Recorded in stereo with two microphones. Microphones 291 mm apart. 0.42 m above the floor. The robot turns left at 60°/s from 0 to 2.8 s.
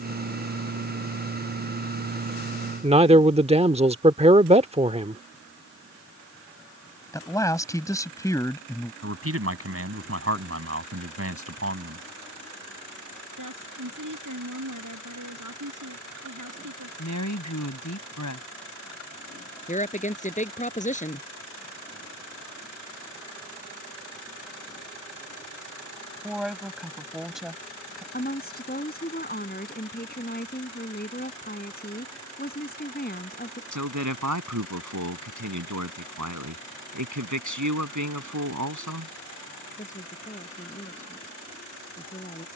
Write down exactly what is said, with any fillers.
Neither would the damsels prepare a bed for him. At last he disappeared, and I repeated my command with my heart in my mouth and advanced upon them. Thus, insidious and warm-weather, but it was often seen in housekeepers. Mary drew a deep breath. You're up against a big proposition. Pour over a cup of water. Amongst those who were honored in patronizing her labor of piety was Mister Rand of the... So that if I prove a fool, continued Dorothy quietly, it convicts you of being a fool also? This was the case in England.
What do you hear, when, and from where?
2.8 s a man speaking: 20° right (ahead or behind)
7.1 s a man speaking: 10° left (ahead or behind)
9.0 s a man speaking: 50° right (ahead or behind)
13.4 s a woman speaking: 80° right
17.0 s a woman speaking: 70° left (ahead or behind)
19.7 s a woman speaking: 25° left (ahead or behind)
26.2 s a woman speaking: centre (ahead or behind)
28.1 s a woman speaking: 30° left (ahead or behind)
33.7 s a man speaking: 75° right (ahead or behind)
39.8 s a woman speaking: 25° left (ahead or behind)